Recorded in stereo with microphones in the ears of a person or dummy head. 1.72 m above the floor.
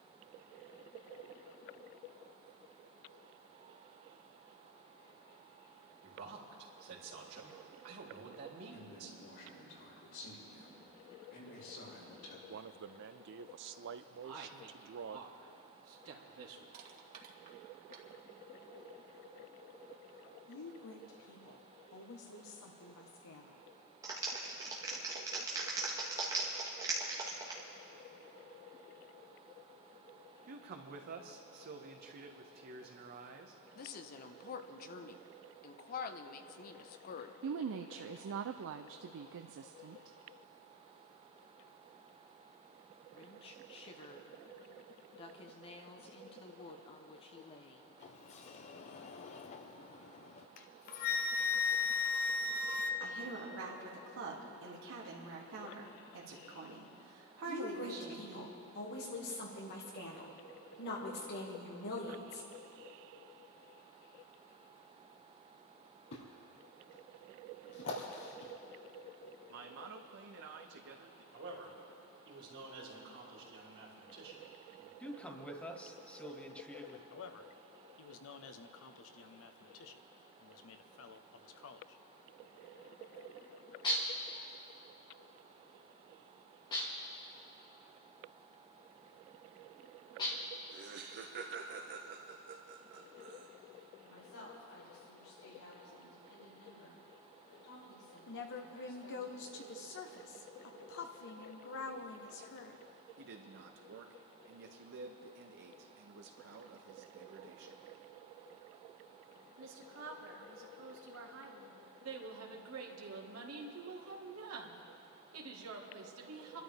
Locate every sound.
6.0 s a man speaking: 85° right, 3.5 m
8.7 s a man speaking: 80° left, 6 m
12.5 s a man speaking: 60° right (ahead or behind), 0.6 m
14.2 s a man speaking: 80° right, 2.5 m
16.7 s crushing: 50° right (ahead or behind), 1.9 m
20.5 s a woman speaking: 80° left, 1.4 m
24.0 s a clap: 15° right (ahead or behind), 1.2 m
30.5 s a man speaking: 50° right (ahead or behind), 1.4 m
33.8 s a woman speaking: 50° left (ahead or behind), 0.9 m
37.4 s a woman speaking: 65° right (ahead or behind), 0.6 m
43.1 s a woman speaking: 30° left (ahead or behind), 1.0 m
48.0 s a sliding door: 35° left (ahead or behind), 0.7 m
50.6 s a flute: 45° left (ahead or behind), 0.8 m
53.0 s a woman speaking: 70° right (ahead or behind), 2.5 m
57.5 s a woman speaking: 55° left (ahead or behind), 2.5 m
66.1 s a thud: 60° left (ahead or behind), 3.5 m
69.5 s a man speaking: 55° right (ahead or behind), 1.5 m
71.3 s a man speaking: 70° right (ahead or behind), 3.5 m
75.0 s a man speaking: 5° left (ahead or behind), 1.9 m
77.1 s a man speaking: 80° left, 1.2 m
83.8 s dishes clattering: 25° left (ahead or behind), 1.3 m
90.7 s laughter: 45° right (ahead or behind), 0.9 m
94.0 s a woman speaking: 85° left, 6.5 m
98.3 s a woman speaking: 65° left (ahead or behind), 1.2 m
103.2 s a man speaking: 55° right (ahead or behind), 1.5 m
109.6 s a woman speaking: 65° right (ahead or behind), 2 m
112.0 s a woman speaking: 85° right, 2.0 m